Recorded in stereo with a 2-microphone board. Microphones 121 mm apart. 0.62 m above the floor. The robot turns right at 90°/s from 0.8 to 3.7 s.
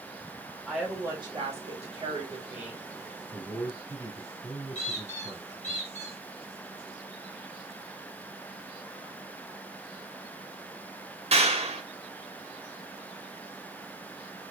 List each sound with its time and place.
0.7 s a woman speaking: 175° right, 2 m; by 3.2 s 45° left, 2 m
3.3 s a man speaking: 10° left, 1.8 m; by 5.8 s 45° left, 1.8 m
4.8 s a squeak: 85° left, 3 m
11.3 s a clap: 55° right (ahead or behind), 1.3 m